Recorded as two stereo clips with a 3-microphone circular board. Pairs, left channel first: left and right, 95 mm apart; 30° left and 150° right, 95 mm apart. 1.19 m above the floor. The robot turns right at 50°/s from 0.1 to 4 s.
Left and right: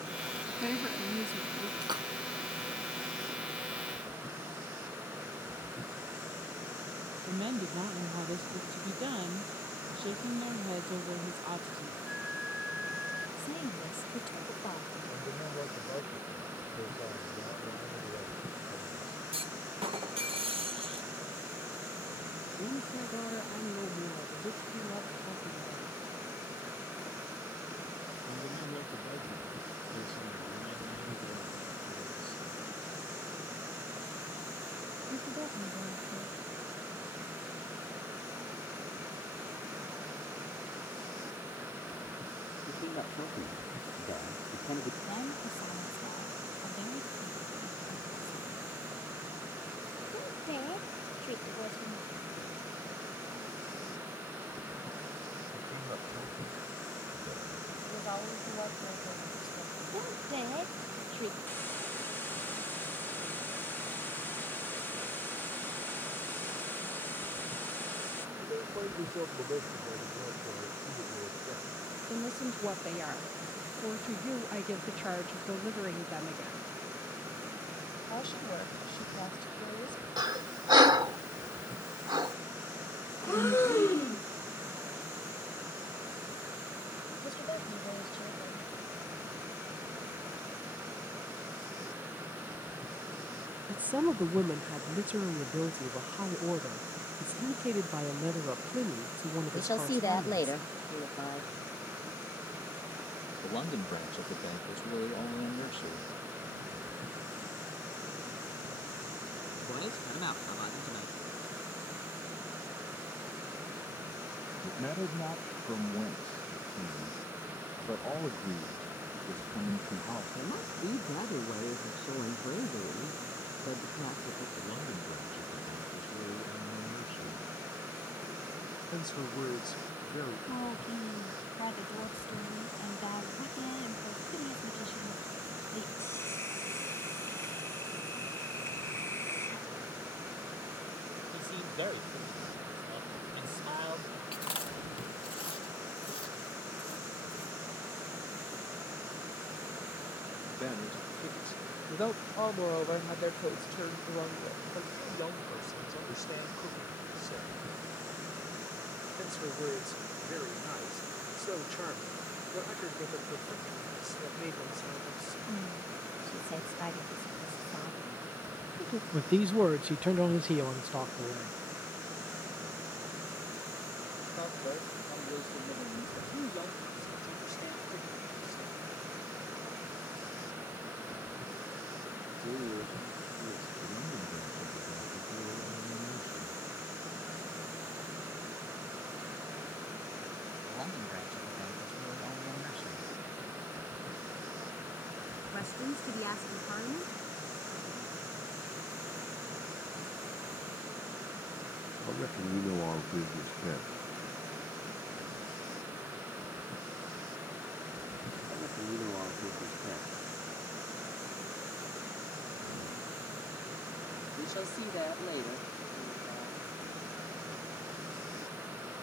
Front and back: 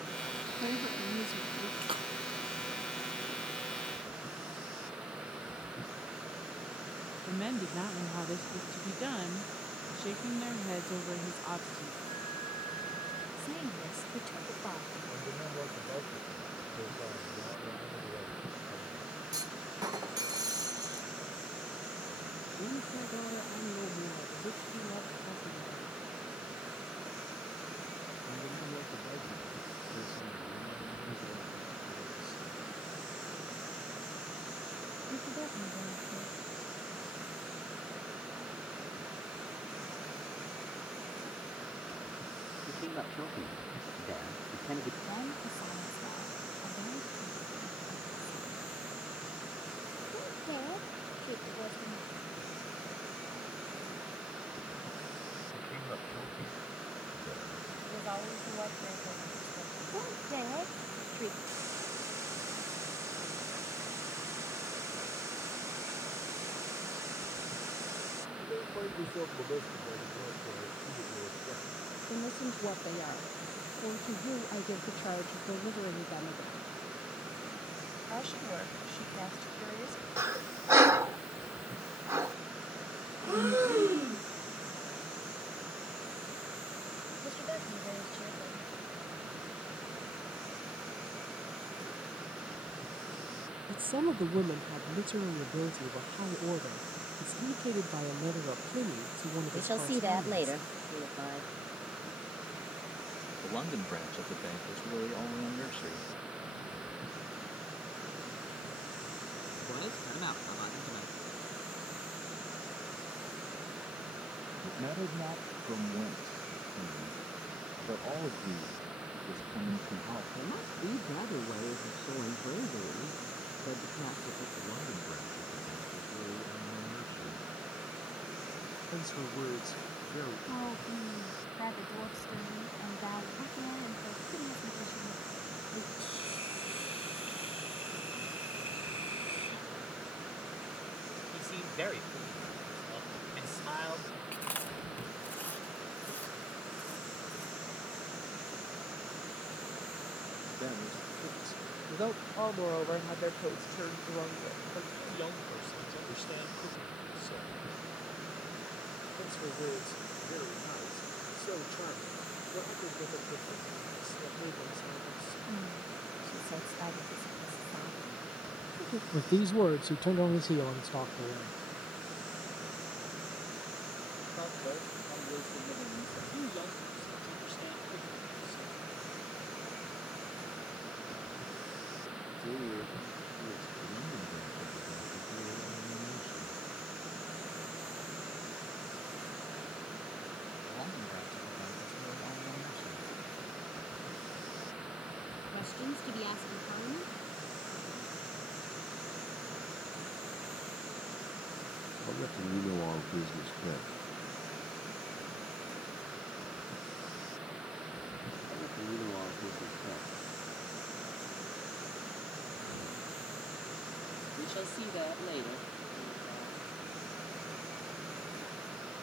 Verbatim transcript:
favorite amusement park? The men did not know how this was to be done, shaking their heads over his oddity. Saying this, he took the box. I did not like the bucket. There's not one of the other. One fair daughter and no more, which he loved talking about. I did not like the bucket. There's not one of the other. You forgot me, Doctor. The thing about talking, Dad, is kind of a time for silence now. A very Dad, treat the boys from me. The thing about talking, there's always a lot of Don't Dad, treat Don't find yourself molested by the blood for it, see what you're expecting. Then listen to what they are, for to you I give the charge of delivering them again. As she worked, she cast a curious Mister Becky raised children. But some of the women had literary ability of a high order, as indicated by a letter of Pliny to one of his We shall see that later, he replied. The London branch of the bank was really only on nursery. Boys, cut him out. How about him tonight? It mattered not from whence it came, but all agreed it was coming from help. There must be better ways of showing bravery, said the captain of the London branch of the bank was really only on nursery. Hence her words, very... Oh, please, cried the dwarf sternly, and bowed quickly and for piteous magician leaped. He seemed very pleased with himself, and smiled. Then was picked. Without all, moreover, had their coats turned the wrong way. But few young persons understand cooking, so... Hence her words, very nice, so charming, were uttered with a difference that made them silence. Mm, she said, spiding his face. With these words, he turned on his heel and stalked away. Cuthbert, on ways of living, a few young persons understand cooking, so... Julia, yes, the London branch of the bank is really on the nation. London branch of the bank is really on one mission. Questions to be asked in Parliament? I reckon you know our business best. I reckon you know our business best. We shall see that later.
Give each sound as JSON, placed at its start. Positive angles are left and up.
{"t": 0.5, "sound": "a woman speaking", "azimuth_deg": 165}
{"t": 1.8, "sound": "a splash", "azimuth_deg": -135}
{"t": 7.2, "sound": "a woman speaking", "azimuth_deg": -65}
{"t": 12.1, "sound": "a flute", "azimuth_deg": -5}
{"t": 13.4, "sound": "a woman speaking", "azimuth_deg": 115}
{"t": 15.1, "sound": "a man speaking", "azimuth_deg": 135}
{"t": 19.3, "sound": "a clunk", "azimuth_deg": -100}
{"t": 22.6, "sound": "a woman speaking", "azimuth_deg": 35}
{"t": 28.3, "sound": "a man speaking", "azimuth_deg": 75}
{"t": 35.1, "sound": "a woman speaking", "azimuth_deg": -35}
{"t": 42.7, "sound": "a man speaking", "azimuth_deg": 115}
{"t": 45.0, "sound": "a woman speaking", "azimuth_deg": 75}
{"t": 50.1, "sound": "a woman speaking", "azimuth_deg": 70}
{"t": 55.5, "sound": "a man speaking", "azimuth_deg": -45}
{"t": 57.8, "sound": "a woman speaking", "azimuth_deg": 135}
{"t": 59.9, "sound": "a woman speaking", "azimuth_deg": -85}
{"t": 61.5, "sound": "a hiss", "azimuth_deg": 160}
{"t": 68.4, "sound": "a man speaking", "azimuth_deg": -40}
{"t": 72.1, "sound": "a woman speaking", "azimuth_deg": -5}
{"t": 78.1, "sound": "a woman speaking", "azimuth_deg": 130}
{"t": 80.2, "sound": "breathing", "azimuth_deg": -100}
{"t": 83.2, "sound": "breathing", "azimuth_deg": 150}
{"t": 87.2, "sound": "a woman speaking", "azimuth_deg": 130}
{"t": 93.7, "sound": "a woman speaking", "azimuth_deg": -160}
{"t": 99.5, "sound": "a woman speaking", "azimuth_deg": 145}
{"t": 103.4, "sound": "a man speaking", "azimuth_deg": 110}
{"t": 109.7, "sound": "a man speaking", "azimuth_deg": 60}
{"t": 114.6, "sound": "a man speaking", "azimuth_deg": 165}
{"t": 120.3, "sound": "a woman speaking", "azimuth_deg": 60}
{"t": 124.6, "sound": "a man speaking", "azimuth_deg": 90}
{"t": 128.9, "sound": "a man speaking", "azimuth_deg": 65}
{"t": 130.5, "sound": "a woman speaking", "azimuth_deg": 80}
{"t": 136.0, "sound": "a hiss", "azimuth_deg": 30}
{"t": 141.3, "sound": "a man speaking", "azimuth_deg": -65}
{"t": 144.3, "sound": "chewing", "azimuth_deg": 100}
{"t": 150.5, "sound": "a man speaking", "azimuth_deg": 170}
{"t": 152.4, "sound": "a woman speaking", "azimuth_deg": 75}
{"t": 154.9, "sound": "a man speaking", "azimuth_deg": 40}
{"t": 159.2, "sound": "a man speaking", "azimuth_deg": 0}
{"t": 165.5, "sound": "a woman speaking", "azimuth_deg": 165}
{"t": 169.1, "sound": "a man speaking", "azimuth_deg": -15}
{"t": 174.4, "sound": "a man speaking", "azimuth_deg": 65}
{"t": 176.3, "sound": "a man speaking", "azimuth_deg": 40}
{"t": 182.3, "sound": "a man speaking", "azimuth_deg": -70}
{"t": 183.8, "sound": "a man speaking", "azimuth_deg": 50}
{"t": 190.7, "sound": "a man speaking", "azimuth_deg": -5}
{"t": 195.5, "sound": "a woman speaking", "azimuth_deg": 30}
{"t": 202.0, "sound": "a man speaking", "azimuth_deg": 35}
{"t": 208.5, "sound": "a man speaking", "azimuth_deg": -25}
{"t": 214.4, "sound": "a woman speaking", "azimuth_deg": 45}